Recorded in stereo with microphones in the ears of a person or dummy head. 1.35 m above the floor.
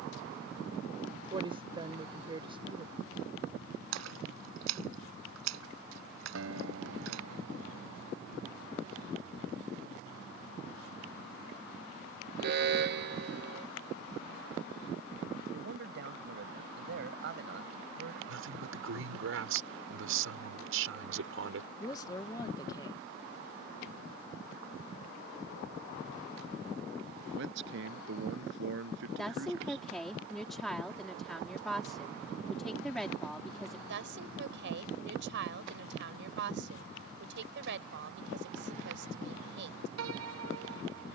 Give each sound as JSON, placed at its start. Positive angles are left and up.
{"t": 1.3, "sound": "a woman speaking", "side_deg": -25}
{"t": 3.9, "sound": "a splash", "side_deg": -80}
{"t": 6.3, "sound": "a guitar", "side_deg": -85}
{"t": 12.4, "sound": "an alarm", "side_deg": -60}
{"t": 15.5, "sound": "a man speaking", "side_deg": -60}
{"t": 18.3, "sound": "a man speaking", "side_deg": -75}
{"t": 21.8, "sound": "a woman speaking", "side_deg": 20}
{"t": 27.3, "sound": "a man speaking", "side_deg": -65}
{"t": 29.2, "sound": "a woman speaking", "side_deg": 0}
{"t": 33.9, "sound": "a woman speaking", "side_deg": -65}
{"t": 40.0, "sound": "a piano", "side_deg": -85}